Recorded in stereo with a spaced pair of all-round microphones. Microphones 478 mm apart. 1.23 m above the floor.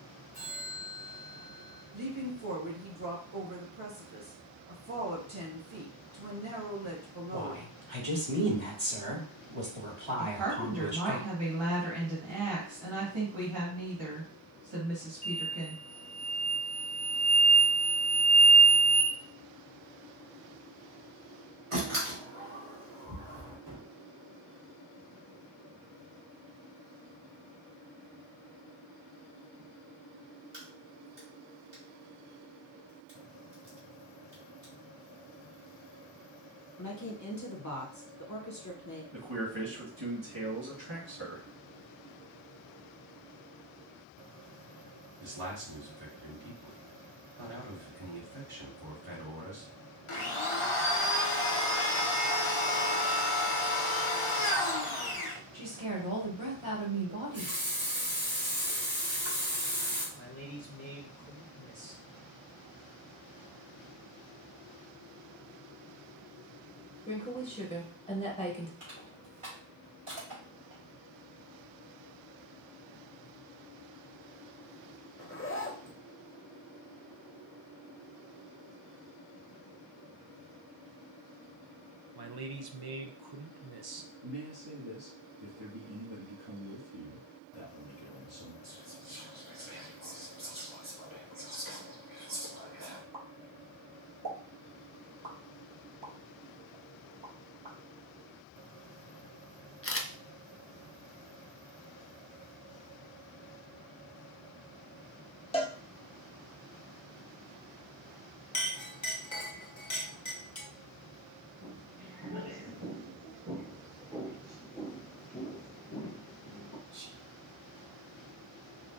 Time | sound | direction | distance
0.3 | a bell | 55° right (ahead or behind) | 2.0 m
1.9 | a woman speaking | 70° right (ahead or behind) | 1.9 m
7.3 | a woman speaking | 65° right (ahead or behind) | 2 m
10.2 | a woman speaking | 60° right (ahead or behind) | 1.8 m
15.2 | an explosion | 55° left (ahead or behind) | 0.9 m
21.7 | a door slam | 90° right | 2.5 m
23.7 | a gunshot | 75° right (ahead or behind) | 3 m
30.5 | a crack | 75° right (ahead or behind) | 2.5 m
36.8 | a woman speaking | 35° left (ahead or behind) | 1.1 m
39.1 | a man speaking | 60° right (ahead or behind) | 1.7 m
45.2 | a man speaking | 80° right | 3 m
50.1 | a blender | 80° left | 0.8 m
55.5 | a woman speaking | 75° right (ahead or behind) | 2 m
57.1 | a running tap | 65° right (ahead or behind) | 2.5 m
60.1 | a man speaking | 35° left (ahead or behind) | 1.4 m
67.1 | a woman speaking | 15° left (ahead or behind) | 0.8 m
68.8 | crushing | 80° right | 3 m
75.2 | a zipper | 25° left (ahead or behind) | 0.6 m
82.2 | a man speaking | 50° right (ahead or behind) | 0.6 m
84.2 | a man speaking | 65° right (ahead or behind) | 2.5 m
88.6 | whispering | 70° right (ahead or behind) | 2.5 m
93.1 | a pop | 55° right (ahead or behind) | 1.0 m
99.8 | a camera shutter | 30° left (ahead or behind) | 0.5 m
105.5 | a cowbell | 10° left (ahead or behind) | 0.7 m
108.5 | a clink | 65° left (ahead or behind) | 1.1 m
111.6 | footsteps | 45° right (ahead or behind) | 2 m
116.9 | whispering | 50° right (ahead or behind) | 1.7 m